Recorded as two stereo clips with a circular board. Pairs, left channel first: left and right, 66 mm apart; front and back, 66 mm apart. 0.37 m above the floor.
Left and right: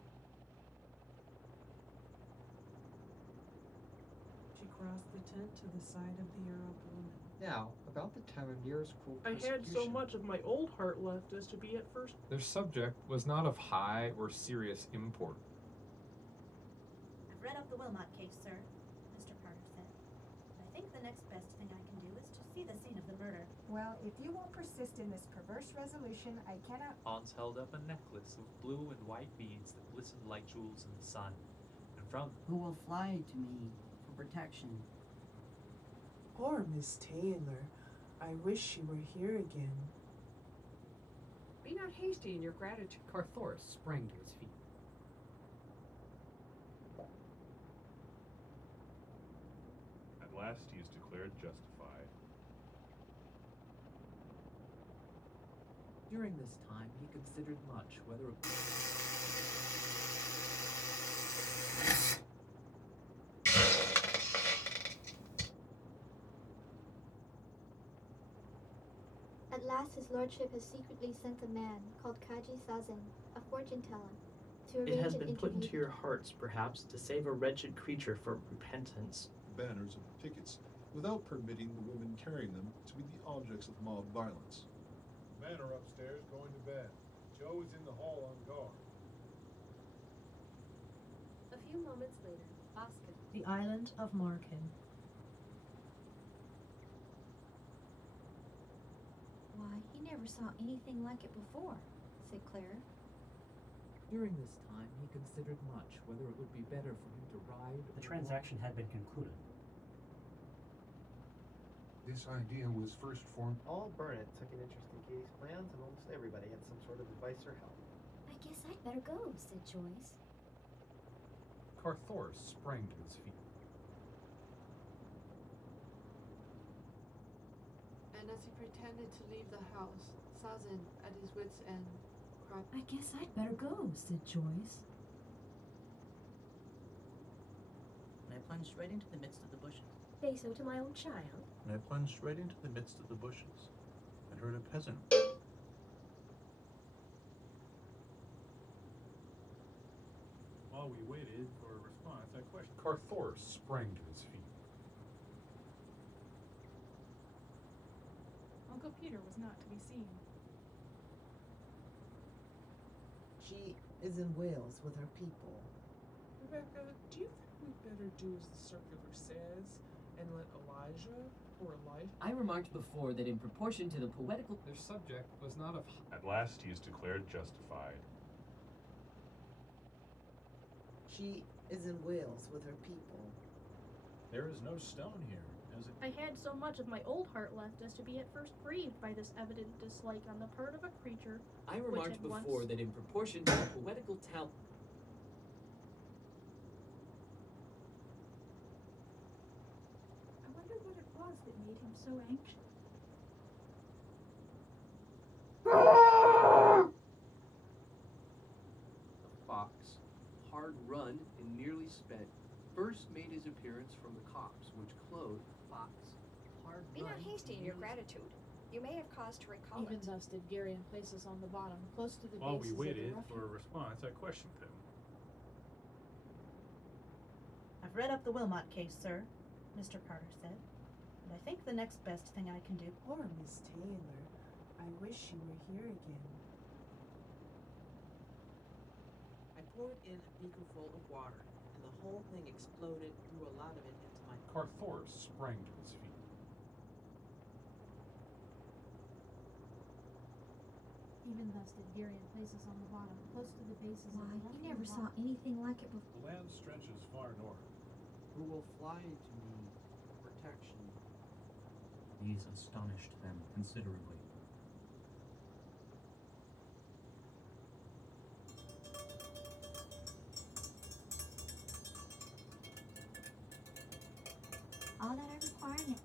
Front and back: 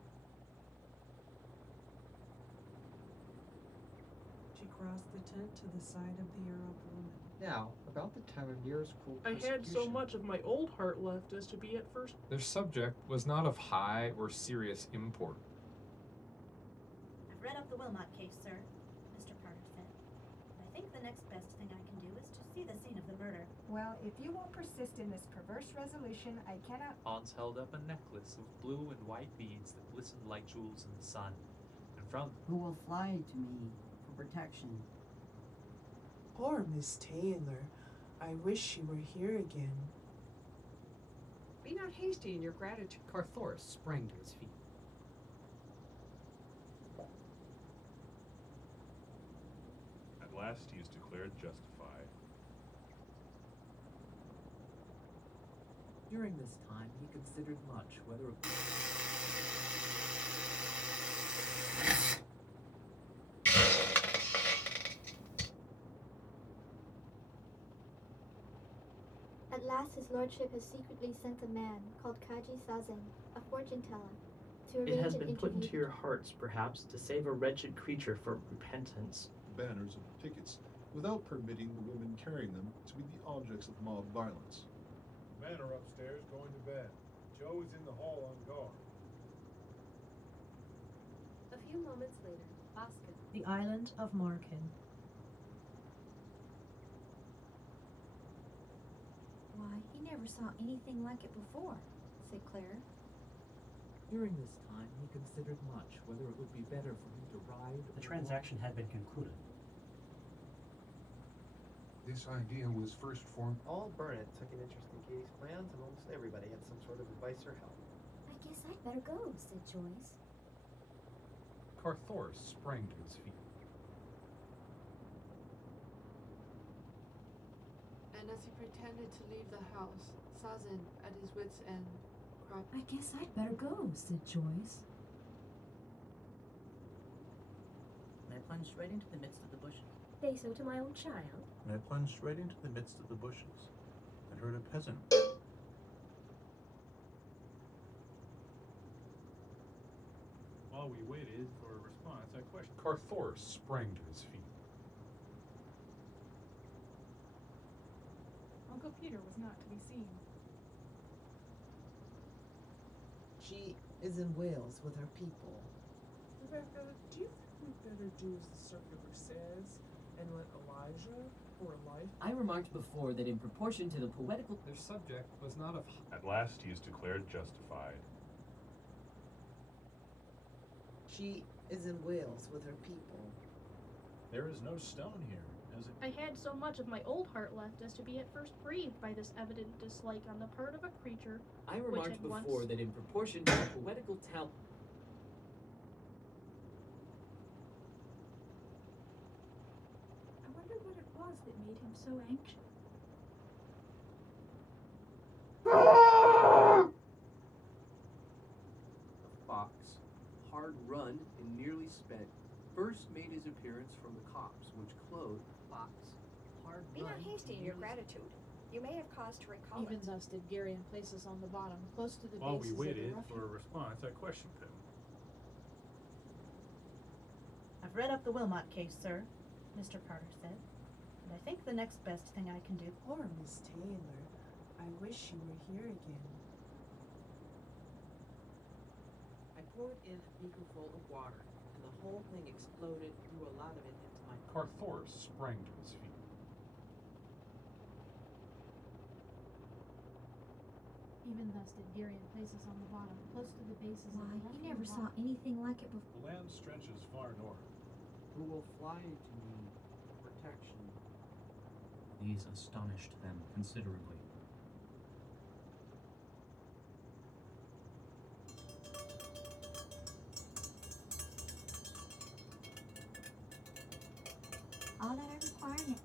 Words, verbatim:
She crossed the tent to the side of the Arab woman. Now, about the time of Nero's cruel persecution. I had so much of my old heart left as to be at first. Their subject was not of high or serious import. I've read up the Wilmot case, sir, Mister Carter said. I think the next best thing I can do is to see the scene of the murder. Well, if you won't persist in this perverse resolution, I cannot... Hans held up a necklace of blue and white beads that glistened like jewels in the sun. And from... Who will fly to me for protection? Poor Miss Taylor. I wish she were here again. Be not hasty in your gratitude. Carthoris sprang to his feet. At last he is declared justified. During this time he considered much whether a... At last his lordship has secretly sent a man called Kaji Sazing, a fortune-teller, to arrange an interview. It has been put into your hearts, perhaps, to save a wretched creature from repentance. Banners of pickets, without permitting the women carrying them to be the objects of mob violence. The men are upstairs going to bed. Joe is in the hall on guard. A few moments later, Oscar. The island of Markin. Why, he never saw anything like it before, said Claire. During this time, he considered much whether it would be better for him to ride... The transaction had been concluded. This idea was first formed... All Burnett took an interest in Katie's plans, and almost everybody had some sort of advice or help. I guess I'd better go, said Joyce. Carthoris sprang to his feet. And as he pretended to leave the house, Sazin, at his wit's end, cried, I guess I'd better go, said Joyce. And I plunged right into the midst of the bushes. Say so to my own child. And I plunged right into the midst of the bushes, and heard a peasant. While we waited for a response, I questioned. Carthoris sprang to his feet. Uncle Peter was not to be seen. She is in Wales with her people. Rebecca, do you think we'd better do as the circular says and let Elijah or Elijah? I remarked before that in proportion to the poetical... Their subject was not of... At last he is declared justified. She is in Wales with her people. There is no stone here. It? I had so much of my old heart left as to be at first grieved by this evident dislike on the part of a creature. I remarked before once... that in proportion to the poetical talent. I wonder what it was that made him so anxious. The fox, hard run and nearly spent, first made his appearance from the copse which clothed the fox. Hard Be not hasty in your gratitude. You may have cause to recall Even it. Even thus did Garion place us on the bottom, close to the While bases we waited of the for a response, I questioned him. I've read up the Wilmot case, sir, Mister Carter said, and I think the next best thing I can do... Poor Miss Taylor. I wish she were here again. I poured in a beakerful of water, and the whole thing exploded, threw a lot of it into my... Carthoris sprang to his feet. Even thus did Garion place us on the bottom, close to the bases Why, of the he never saw anything like it before. The land stretches far north. Who will fly to me for protection? These astonished them considerably. All that I require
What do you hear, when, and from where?
4.5 s a woman speaking: 115° right, 1.5 m; by 7.4 s 40° left, 1.3 m
7.4 s a man speaking: 170° left, 0.8 m
9.2 s a woman speaking: 70° left, 1.0 m
12.3 s a man speaking: 75° right, 0.9 m
17.3 s a woman speaking: 55° right, 1.9 m
23.7 s a woman speaking: 60° right, 1.9 m
27.1 s a man speaking: 125° left, 0.8 m
32.5 s a man speaking: straight ahead, 1.4 m
36.4 s a woman speaking: 100° right, 1.8 m
41.6 s a woman speaking: 65° left, 1.2 m
43.1 s a man speaking: 90° right, 0.9 m
47.0 s a pop: 120° left, 1.5 m
50.2 s a man speaking: 80° right, 0.8 m
56.1 s a woman speaking: 30° left, 1.0 m
58.4 s a buzzer: 110° left, 1.1 m
63.5 s a hiss: 55° left, 1.0 m
69.5 s a woman speaking: 20° left, 1.4 m
74.9 s a man speaking: 165° left, 1.3 m
79.5 s a man speaking: 150° left, 0.8 m
85.3 s a man speaking: 45° right, 1.6 m
91.5 s a woman speaking: 40° right, 1.5 m
93.3 s a woman speaking: 140° left, 1.5 m
99.5 s a woman speaking: 30° left, 0.9 m
104.1 s a woman speaking: 35° right, 0.9 m
108.0 s a man speaking: 110° right, 1.7 m
112.0 s a man speaking: 65° right, 1.5 m
113.7 s a man speaking: 90° left, 1.2 m
118.3 s a woman speaking: 175° left, 1.2 m
121.8 s a man speaking: 55° left, 1.1 m
128.1 s a woman speaking: 125° right, 1.2 m
132.7 s a woman speaking: 35° left, 1.6 m
138.3 s a man speaking: 10° left, 0.9 m
140.2 s a woman speaking: 165° left, 0.9 m
141.6 s a man speaking: 30° right, 1.2 m
145.1 s a cowbell: 20° left, 0.7 m
150.7 s a man speaking: 110° right, 1.2 m
152.8 s a man speaking: 110° right, 1.8 m
158.7 s a woman speaking: 10° right, 1.1 m
163.4 s a woman speaking: 100° right, 1.0 m
166.4 s a woman speaking: 10° left, 1.1 m
172.2 s a man speaking: 150° right, 1.4 m
174.7 s a man speaking: 25° left, 1.7 m
176.1 s a man speaking: 25° right, 1.6 m
181.1 s a woman speaking: 125° right, 1.5 m
184.3 s a man speaking: 50° left, 1.3 m
186.0 s a woman speaking: 60° right, 1.0 m
191.7 s a man speaking: 10° left, 1.5 m
193.5 s a gunshot: 80° right, 1.0 m
200.4 s a woman speaking: 100° right, 1.5 m
205.7 s a scream: 105° right, 1.3 m
209.2 s a man speaking: 25° left, 1.0 m
215.5 s a man speaking: 130° right, 1.1 m
216.9 s a woman speaking: straight behind, 1.2 m
219.8 s a woman speaking: 55° left, 1.1 m
222.4 s a man speaking: 150° right, 0.9 m
227.8 s a woman speaking: 140° left, 1.5 m
233.0 s a woman speaking: 85° right, 1.6 m
239.6 s a woman speaking: 170° left, 1.2 m
244.5 s a man speaking: 120° right, 1.8 m
251.2 s a woman speaking: 120° right, 1.8 m
254.1 s a woman speaking: 140° right, 1.6 m
256.1 s a man speaking: 120° right, 1.9 m
258.3 s a man speaking: 10° right, 1.2 m
262.2 s a man speaking: 95° left, 1.3 m
268.5 s tapping: 110° right, 1.5 m
275.0 s a woman speaking: 145° right, 1.6 m